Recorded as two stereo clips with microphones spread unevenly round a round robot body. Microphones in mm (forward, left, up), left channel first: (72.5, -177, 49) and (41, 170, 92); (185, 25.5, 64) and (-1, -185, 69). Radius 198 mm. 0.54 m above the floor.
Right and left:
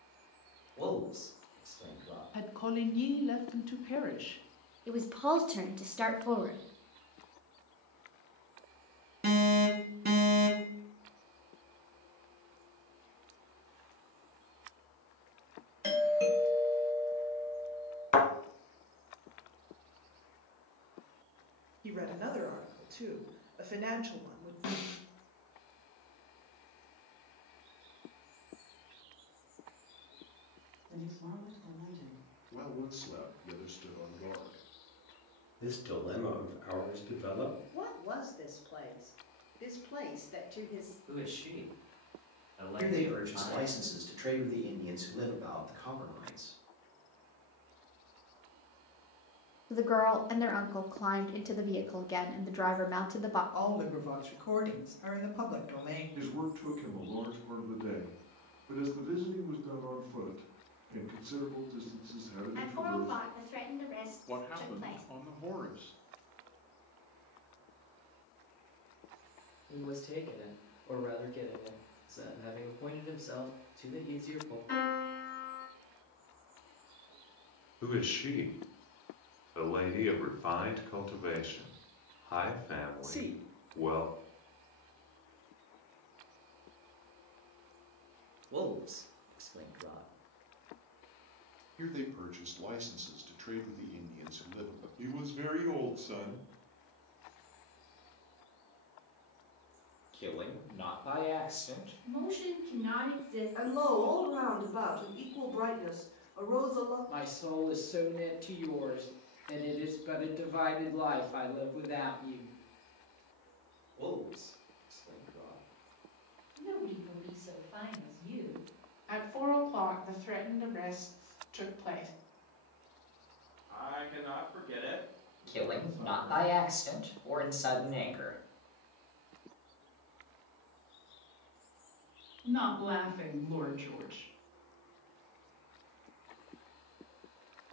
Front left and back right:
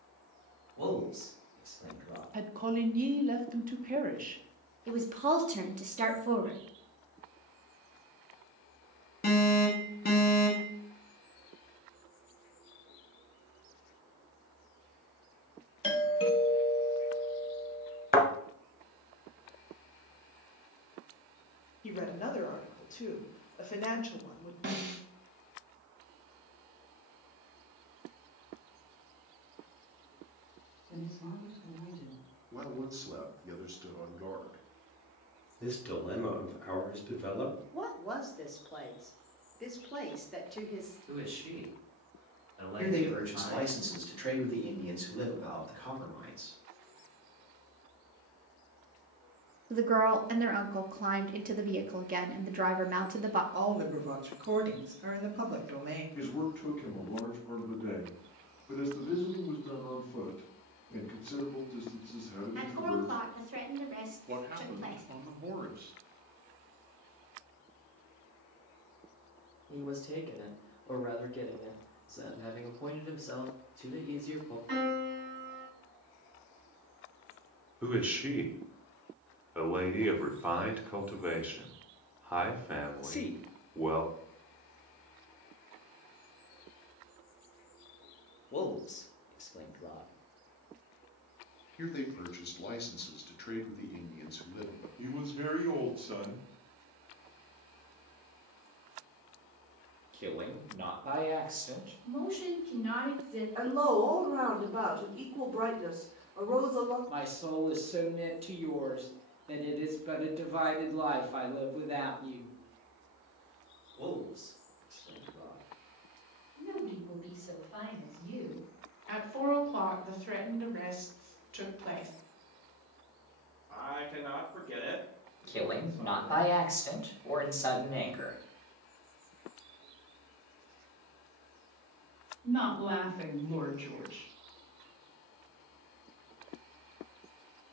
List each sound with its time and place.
0.8 s a man speaking: straight behind, 3 m
2.3 s a woman speaking: 75° right, 0.8 m
4.9 s a woman speaking: 165° right, 0.6 m
9.2 s an alarm: 40° left, 1.1 m
15.8 s a doorbell: 10° left, 1.3 m
18.1 s a thud: 15° right, 1.4 m
21.8 s a woman speaking: 45° left, 0.8 m
24.6 s a snare drum: 75° right, 1.2 m
30.9 s a woman speaking: 155° left, 2.5 m
32.5 s a man speaking: 55° right, 1.0 m
35.6 s a man speaking: 35° right, 2 m
37.7 s a woman speaking: 40° right, 1.2 m
41.1 s a man speaking: 165° left, 1.7 m
42.8 s a man speaking: straight behind, 2.5 m
49.7 s a woman speaking: 135° right, 0.6 m
53.5 s a woman speaking: 85° right, 1.1 m
56.1 s a man speaking: 130° left, 1.8 m
62.5 s a woman speaking: 95° right, 2.5 m
64.3 s a man speaking: 155° right, 0.7 m
69.7 s a man speaking: 30° right, 1.4 m
74.7 s a piano: 155° right, 2 m
77.8 s a man speaking: 45° right, 1.3 m
83.0 s a man speaking: 5° left, 0.7 m
88.5 s a man speaking: 75° left, 0.6 m
91.8 s a man speaking: 25° left, 0.9 m
95.0 s a man speaking: 165° left, 0.8 m
100.1 s a man speaking: 115° right, 0.9 m
102.0 s a woman speaking: 155° left, 2.5 m
103.5 s a woman speaking: 60° right, 1.6 m
107.1 s a woman speaking: 80° right, 1.3 m
114.0 s a man speaking: 160° left, 2.5 m
116.6 s a woman speaking: straight behind, 2.5 m
119.1 s a woman speaking: 85° right, 2.5 m
123.7 s a man speaking: 150° left, 1.1 m
125.5 s a man speaking: 30° right, 1.9 m
132.4 s a woman speaking: 155° left, 2.5 m